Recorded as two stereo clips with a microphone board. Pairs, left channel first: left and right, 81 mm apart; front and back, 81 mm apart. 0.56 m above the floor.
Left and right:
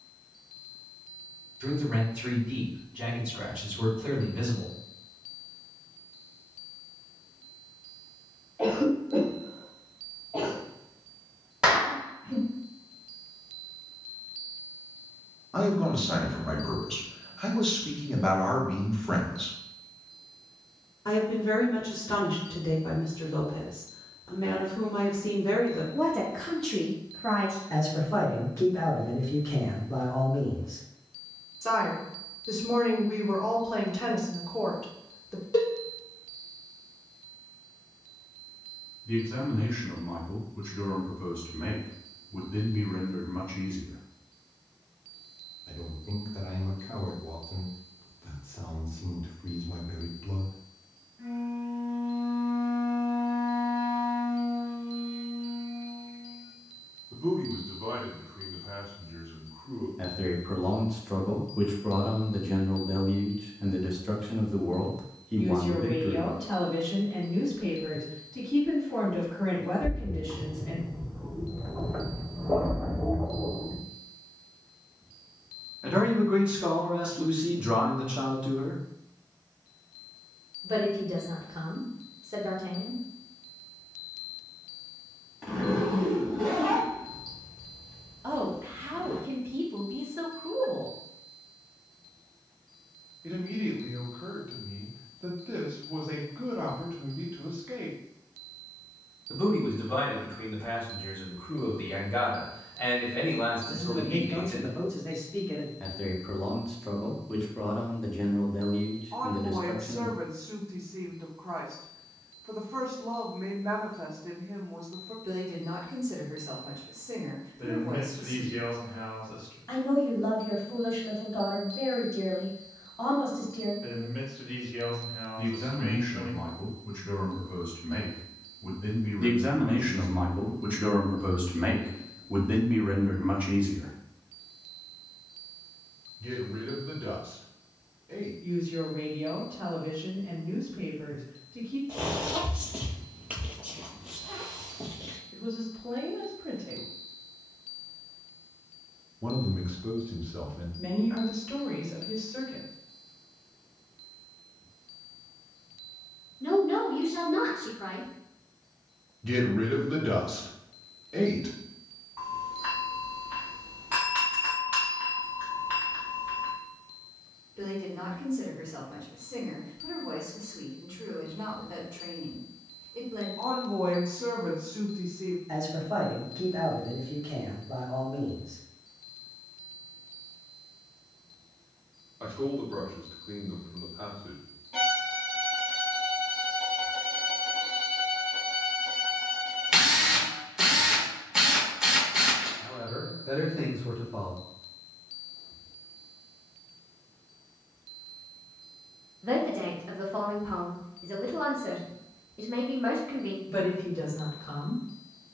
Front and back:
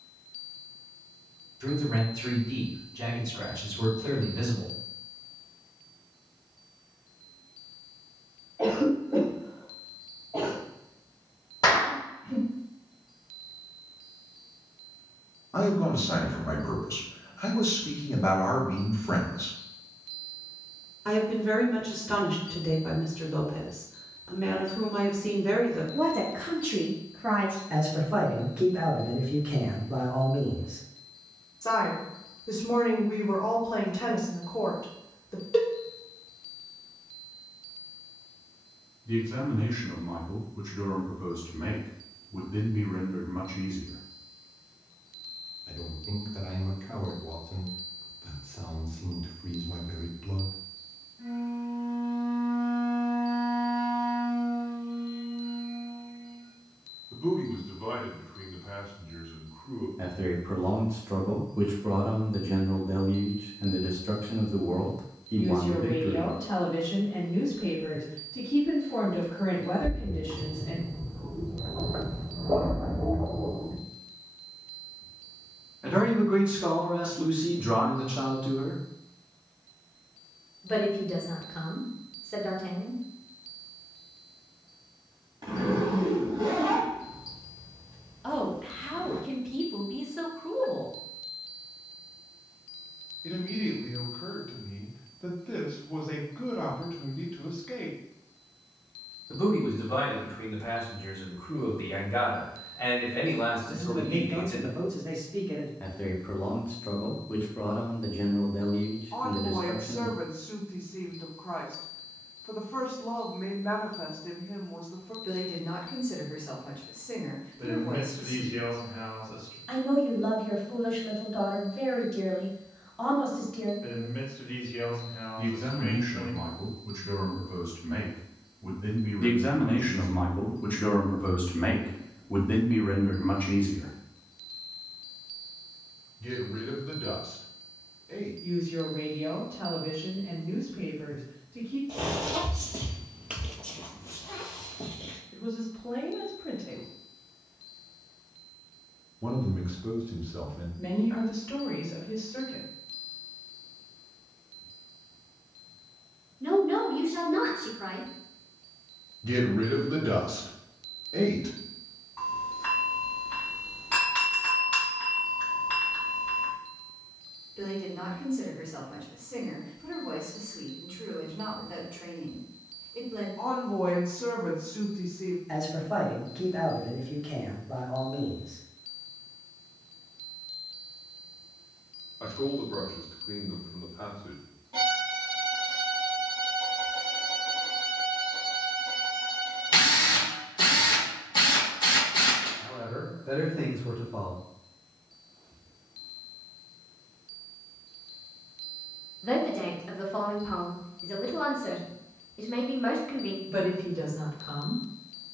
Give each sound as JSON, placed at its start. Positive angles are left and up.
{"t": 1.6, "sound": "a man speaking", "azimuth_deg": -170, "distance_m": 1.8}
{"t": 8.6, "sound": "a cough", "azimuth_deg": -160, "distance_m": 1.7}
{"t": 11.6, "sound": "a clap", "azimuth_deg": -15, "distance_m": 1.2}
{"t": 15.5, "sound": "a man speaking", "azimuth_deg": 5, "distance_m": 0.7}
{"t": 21.1, "sound": "a woman speaking", "azimuth_deg": 100, "distance_m": 0.9}
{"t": 25.9, "sound": "a woman speaking", "azimuth_deg": 165, "distance_m": 0.6}
{"t": 27.7, "sound": "a man speaking", "azimuth_deg": 115, "distance_m": 1.5}
{"t": 31.6, "sound": "a woman speaking", "azimuth_deg": 0, "distance_m": 1.1}
{"t": 35.5, "sound": "a cowbell", "azimuth_deg": 80, "distance_m": 0.6}
{"t": 39.0, "sound": "a man speaking", "azimuth_deg": 155, "distance_m": 1.9}
{"t": 45.7, "sound": "a man speaking", "azimuth_deg": 70, "distance_m": 0.8}
{"t": 51.2, "sound": "a flute", "azimuth_deg": -160, "distance_m": 0.6}
{"t": 57.1, "sound": "a man speaking", "azimuth_deg": -105, "distance_m": 1.3}
{"t": 60.0, "sound": "a man speaking", "azimuth_deg": -175, "distance_m": 0.8}
{"t": 65.4, "sound": "a woman speaking", "azimuth_deg": 5, "distance_m": 1.8}
{"t": 69.8, "sound": "a splash", "azimuth_deg": 180, "distance_m": 1.4}
{"t": 75.8, "sound": "a man speaking", "azimuth_deg": -135, "distance_m": 0.8}
{"t": 80.6, "sound": "a woman speaking", "azimuth_deg": -75, "distance_m": 1.0}
{"t": 85.4, "sound": "a zipper", "azimuth_deg": 180, "distance_m": 1.2}
{"t": 88.2, "sound": "a woman speaking", "azimuth_deg": -100, "distance_m": 0.7}
{"t": 93.2, "sound": "a man speaking", "azimuth_deg": -50, "distance_m": 0.7}
{"t": 99.3, "sound": "a man speaking", "azimuth_deg": 35, "distance_m": 1.1}
{"t": 103.7, "sound": "a man speaking", "azimuth_deg": 165, "distance_m": 1.5}
{"t": 105.8, "sound": "a man speaking", "azimuth_deg": 10, "distance_m": 0.7}
{"t": 109.1, "sound": "a woman speaking", "azimuth_deg": -55, "distance_m": 0.9}
{"t": 115.2, "sound": "a woman speaking", "azimuth_deg": -65, "distance_m": 1.0}
{"t": 117.6, "sound": "a man speaking", "azimuth_deg": 160, "distance_m": 1.2}
{"t": 119.7, "sound": "a woman speaking", "azimuth_deg": 75, "distance_m": 1.2}
{"t": 123.8, "sound": "a man speaking", "azimuth_deg": -5, "distance_m": 0.8}
{"t": 125.3, "sound": "a man speaking", "azimuth_deg": 155, "distance_m": 1.9}
{"t": 129.2, "sound": "a man speaking", "azimuth_deg": -40, "distance_m": 0.7}
{"t": 136.2, "sound": "a man speaking", "azimuth_deg": -100, "distance_m": 1.1}
{"t": 138.4, "sound": "a woman speaking", "azimuth_deg": -135, "distance_m": 1.5}
{"t": 141.9, "sound": "footsteps", "azimuth_deg": -165, "distance_m": 1.3}
{"t": 145.3, "sound": "a woman speaking", "azimuth_deg": -60, "distance_m": 0.7}
{"t": 149.2, "sound": "a man speaking", "azimuth_deg": -140, "distance_m": 0.7}
{"t": 150.8, "sound": "a woman speaking", "azimuth_deg": 0, "distance_m": 1.5}
{"t": 156.4, "sound": "a woman speaking", "azimuth_deg": 125, "distance_m": 1.7}
{"t": 159.2, "sound": "a man speaking", "azimuth_deg": -175, "distance_m": 1.0}
{"t": 162.2, "sound": "a doorbell", "azimuth_deg": -50, "distance_m": 1.6}
{"t": 167.6, "sound": "a woman speaking", "azimuth_deg": -130, "distance_m": 1.1}
{"t": 173.4, "sound": "a woman speaking", "azimuth_deg": -35, "distance_m": 1.4}
{"t": 175.5, "sound": "a man speaking", "azimuth_deg": -95, "distance_m": 1.1}
{"t": 182.2, "sound": "a man speaking", "azimuth_deg": -30, "distance_m": 1.1}
{"t": 184.7, "sound": "a violin", "azimuth_deg": 180, "distance_m": 0.8}
{"t": 189.7, "sound": "a drill", "azimuth_deg": -10, "distance_m": 0.7}
{"t": 192.6, "sound": "a man speaking", "azimuth_deg": 180, "distance_m": 1.1}
{"t": 199.2, "sound": "a woman speaking", "azimuth_deg": -60, "distance_m": 0.7}
{"t": 203.5, "sound": "a woman speaking", "azimuth_deg": 140, "distance_m": 1.5}